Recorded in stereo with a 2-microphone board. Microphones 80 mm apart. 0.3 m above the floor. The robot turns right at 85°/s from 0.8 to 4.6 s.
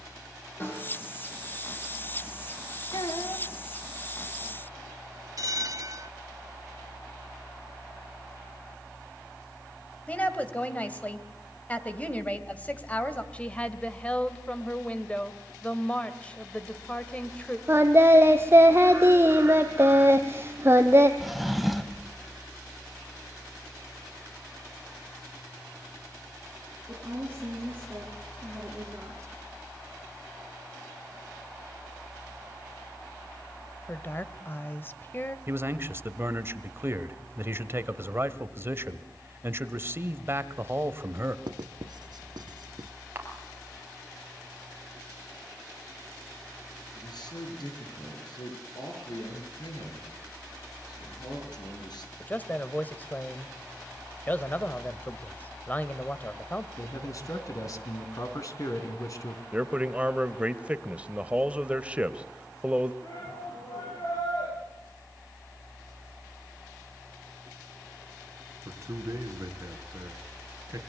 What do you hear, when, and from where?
0.6 s a snare drum: 30° left (ahead or behind), 9 m; by 0.9 s 40° left (ahead or behind), 9 m
2.9 s a child speaking: 85° left, 1.7 m; by 3.5 s 135° left, 1.7 m
5.4 s a bell: 50° right (ahead or behind), 0.8 m
10.1 s a woman speaking: 20° left (ahead or behind), 1.9 m
13.3 s a woman speaking: 15° left (ahead or behind), 1.2 m
17.7 s singing: 35° right (ahead or behind), 1.9 m
21.2 s a drawer: centre (ahead or behind), 1.0 m
26.9 s a woman speaking: 25° right (ahead or behind), 5 m
33.9 s a woman speaking: 30° left (ahead or behind), 1.0 m
35.5 s a man speaking: 35° right (ahead or behind), 1.2 m
41.5 s writing: 75° right (ahead or behind), 0.8 m
43.1 s a camera shutter: 25° right (ahead or behind), 4 m
47.0 s a man speaking: 75° left (ahead or behind), 6 m
52.2 s a man speaking: 25° left (ahead or behind), 1.0 m
56.8 s a man speaking: 50° left (ahead or behind), 3 m
59.5 s a man speaking: 15° right (ahead or behind), 1.0 m
63.0 s a shout: 60° left (ahead or behind), 8.5 m
68.7 s a man speaking: 40° right (ahead or behind), 3.5 m